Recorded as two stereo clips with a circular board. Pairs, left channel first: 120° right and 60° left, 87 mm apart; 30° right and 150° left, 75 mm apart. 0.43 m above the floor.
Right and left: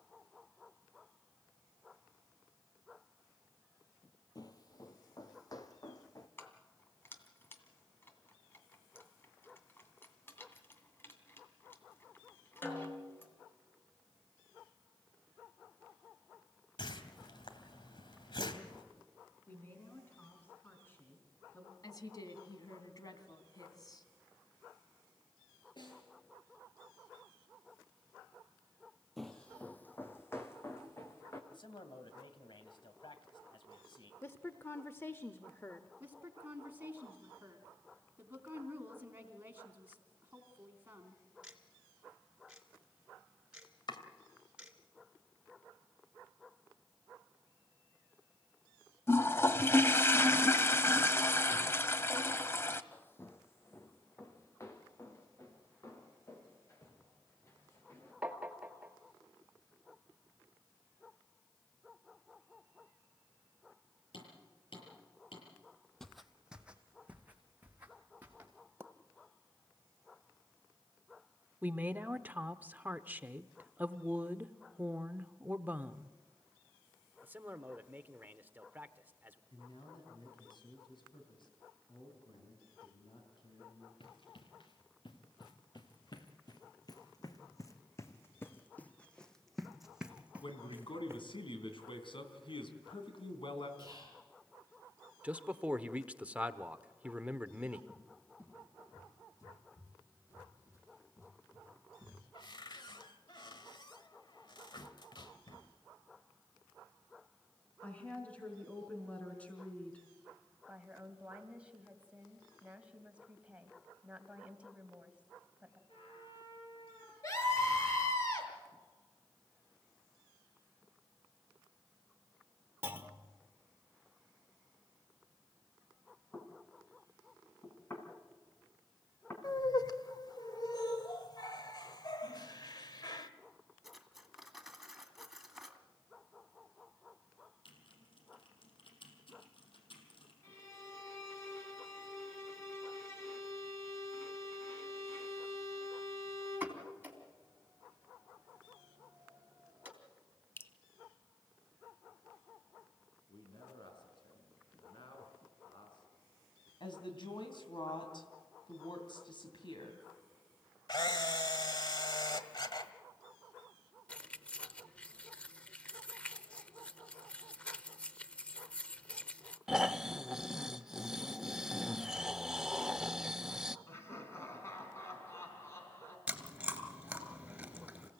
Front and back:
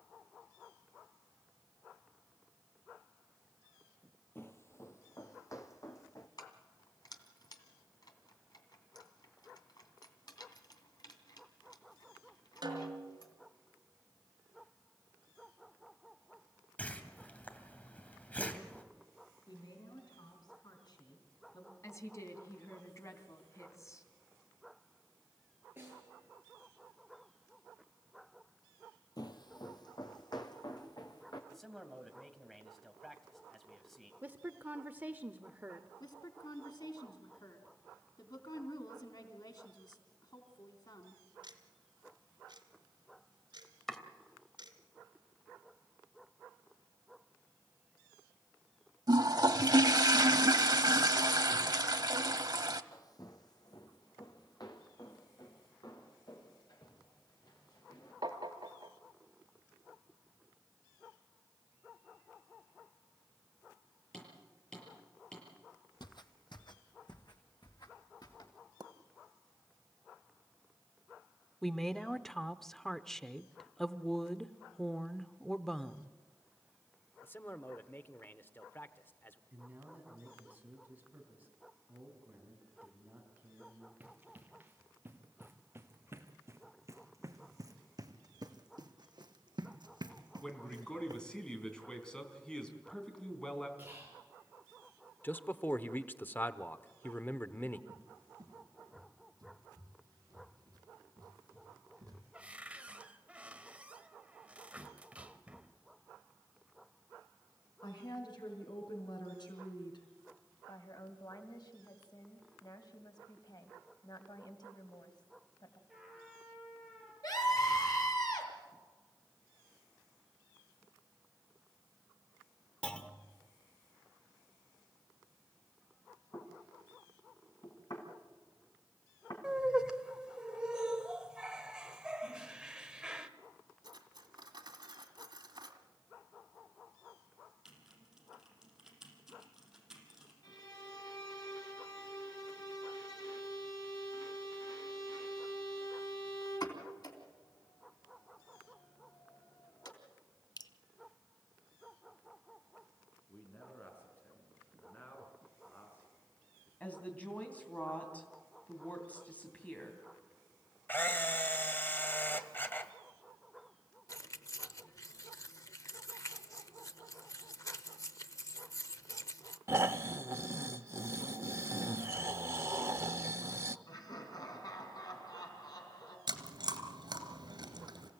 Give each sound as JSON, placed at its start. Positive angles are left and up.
{"t": 4.3, "sound": "footsteps", "azimuth_deg": -85, "distance_m": 0.7}
{"t": 6.4, "sound": "keys jangling", "azimuth_deg": -55, "distance_m": 2.0}
{"t": 12.6, "sound": "a snare drum", "azimuth_deg": 175, "distance_m": 4.5}
{"t": 16.8, "sound": "a whoosh", "azimuth_deg": -100, "distance_m": 2.0}
{"t": 19.5, "sound": "a woman speaking", "azimuth_deg": -55, "distance_m": 4.5}
{"t": 21.8, "sound": "a woman speaking", "azimuth_deg": -75, "distance_m": 3.0}
{"t": 25.8, "sound": "a snare drum", "azimuth_deg": -145, "distance_m": 9.5}
{"t": 29.2, "sound": "footsteps", "azimuth_deg": -30, "distance_m": 0.7}
{"t": 31.5, "sound": "a man speaking", "azimuth_deg": -115, "distance_m": 2.5}
{"t": 34.2, "sound": "a woman speaking", "azimuth_deg": -160, "distance_m": 0.9}
{"t": 36.0, "sound": "a woman speaking", "azimuth_deg": -5, "distance_m": 3.5}
{"t": 41.4, "sound": "ticking", "azimuth_deg": 140, "distance_m": 2.5}
{"t": 43.9, "sound": "chopping", "azimuth_deg": -115, "distance_m": 2.5}
{"t": 49.1, "sound": "a toilet flushing", "azimuth_deg": 180, "distance_m": 0.9}
{"t": 52.9, "sound": "footsteps", "azimuth_deg": -55, "distance_m": 0.7}
{"t": 58.2, "sound": "tapping", "azimuth_deg": 140, "distance_m": 1.7}
{"t": 64.1, "sound": "hammering", "azimuth_deg": -110, "distance_m": 8.0}
{"t": 66.0, "sound": "footsteps", "azimuth_deg": -35, "distance_m": 0.9}
{"t": 68.8, "sound": "a pop", "azimuth_deg": 120, "distance_m": 0.8}
{"t": 71.6, "sound": "a woman speaking", "azimuth_deg": 45, "distance_m": 0.8}
{"t": 77.2, "sound": "a man speaking", "azimuth_deg": 5, "distance_m": 1.0}
{"t": 79.5, "sound": "a man speaking", "azimuth_deg": -140, "distance_m": 4.5}
{"t": 84.0, "sound": "running footsteps", "azimuth_deg": -140, "distance_m": 3.0}
{"t": 90.4, "sound": "a man speaking", "azimuth_deg": -110, "distance_m": 3.5}
{"t": 93.8, "sound": "whispering", "azimuth_deg": -145, "distance_m": 8.5}
{"t": 95.2, "sound": "a man speaking", "azimuth_deg": 0, "distance_m": 0.9}
{"t": 97.9, "sound": "a cupboard door", "azimuth_deg": -175, "distance_m": 5.5}
{"t": 102.3, "sound": "a cupboard door", "azimuth_deg": -140, "distance_m": 1.3}
{"t": 107.8, "sound": "a woman speaking", "azimuth_deg": -45, "distance_m": 4.5}
{"t": 110.7, "sound": "a woman speaking", "azimuth_deg": -15, "distance_m": 2.5}
{"t": 115.9, "sound": "a trumpet", "azimuth_deg": -125, "distance_m": 9.0}
{"t": 117.2, "sound": "a scream", "azimuth_deg": -70, "distance_m": 6.5}
{"t": 122.8, "sound": "a clunk", "azimuth_deg": 25, "distance_m": 1.6}
{"t": 126.3, "sound": "knocking", "azimuth_deg": -60, "distance_m": 3.5}
{"t": 129.4, "sound": "laughter", "azimuth_deg": -130, "distance_m": 1.9}
{"t": 133.8, "sound": "cutlery clinking", "azimuth_deg": 145, "distance_m": 2.0}
{"t": 137.7, "sound": "typing on a keyboard", "azimuth_deg": -125, "distance_m": 3.5}
{"t": 140.4, "sound": "a violin", "azimuth_deg": -60, "distance_m": 4.5}
{"t": 146.6, "sound": "a pop", "azimuth_deg": -10, "distance_m": 3.5}
{"t": 150.6, "sound": "dripping", "azimuth_deg": -55, "distance_m": 0.9}
{"t": 153.3, "sound": "a man speaking", "azimuth_deg": -95, "distance_m": 6.0}
{"t": 156.8, "sound": "a woman speaking", "azimuth_deg": -100, "distance_m": 3.0}
{"t": 160.9, "sound": "a camera shutter", "azimuth_deg": -90, "distance_m": 1.5}
{"t": 164.1, "sound": "keys jangling", "azimuth_deg": -50, "distance_m": 0.9}
{"t": 169.7, "sound": "snoring", "azimuth_deg": 140, "distance_m": 0.6}
{"t": 173.9, "sound": "laughter", "azimuth_deg": -60, "distance_m": 4.5}
{"t": 176.3, "sound": "chewing", "azimuth_deg": 135, "distance_m": 2.5}